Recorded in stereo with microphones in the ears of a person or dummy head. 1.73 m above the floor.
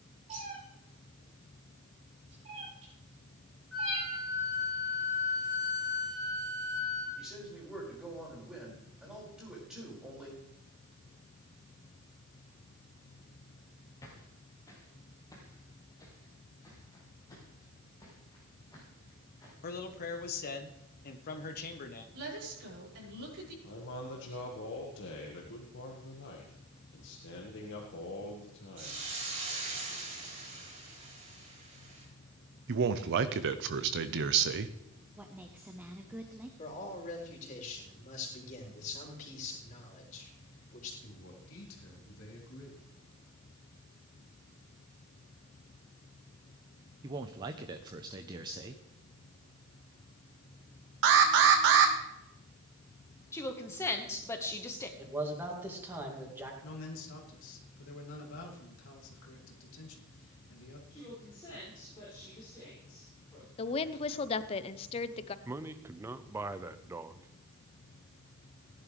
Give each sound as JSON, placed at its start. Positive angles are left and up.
{"t": 0.3, "sound": "a cat meowing", "side_deg": -35, "distance_m": 6.0}
{"t": 3.7, "sound": "a flute", "side_deg": 5, "distance_m": 6.5}
{"t": 7.2, "sound": "a man speaking", "side_deg": -5, "distance_m": 5.0}
{"t": 14.0, "sound": "footsteps", "side_deg": 20, "distance_m": 3.0}
{"t": 19.6, "sound": "a man speaking", "side_deg": 50, "distance_m": 1.1}
{"t": 22.1, "sound": "a woman speaking", "side_deg": -80, "distance_m": 5.5}
{"t": 23.6, "sound": "a man speaking", "side_deg": 65, "distance_m": 1.5}
{"t": 28.8, "sound": "a hiss", "side_deg": -40, "distance_m": 3.5}
{"t": 32.7, "sound": "a man speaking", "side_deg": -50, "distance_m": 0.7}
{"t": 35.2, "sound": "a woman speaking", "side_deg": -5, "distance_m": 0.7}
{"t": 36.6, "sound": "a man speaking", "side_deg": 40, "distance_m": 4.0}
{"t": 41.0, "sound": "a man speaking", "side_deg": 75, "distance_m": 3.5}
{"t": 47.0, "sound": "a man speaking", "side_deg": -15, "distance_m": 0.7}
{"t": 51.0, "sound": "an alarm", "side_deg": -55, "distance_m": 1.4}
{"t": 53.3, "sound": "a woman speaking", "side_deg": 15, "distance_m": 1.3}
{"t": 55.0, "sound": "a man speaking", "side_deg": -10, "distance_m": 2.5}
{"t": 56.6, "sound": "a man speaking", "side_deg": 70, "distance_m": 2.5}
{"t": 60.9, "sound": "a woman speaking", "side_deg": 20, "distance_m": 5.5}
{"t": 63.6, "sound": "a woman speaking", "side_deg": 30, "distance_m": 0.7}
{"t": 65.5, "sound": "a man speaking", "side_deg": -10, "distance_m": 0.6}